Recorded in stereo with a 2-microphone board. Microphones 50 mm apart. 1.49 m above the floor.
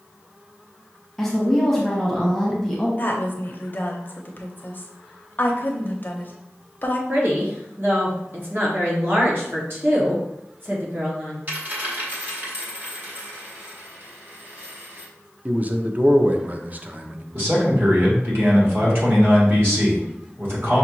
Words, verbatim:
As the wheels rattled on, the old... That was neatly done, said the princess. I couldn't have done it, but I... Pretty, though it's not very large for two, said the girl nun. He was in the doorway by this time. The second period began in five twenty-nine B C with a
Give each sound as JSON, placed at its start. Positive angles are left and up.
{"t": 1.2, "sound": "a woman speaking", "side_deg": 5, "distance_m": 0.9}
{"t": 3.0, "sound": "a woman speaking", "side_deg": 40, "distance_m": 0.7}
{"t": 7.1, "sound": "a woman speaking", "side_deg": -40, "distance_m": 1.1}
{"t": 11.5, "sound": "a dropped coin", "side_deg": -35, "distance_m": 1.3}
{"t": 15.4, "sound": "a man speaking", "side_deg": -30, "distance_m": 0.5}
{"t": 17.3, "sound": "a man speaking", "side_deg": -45, "distance_m": 2.0}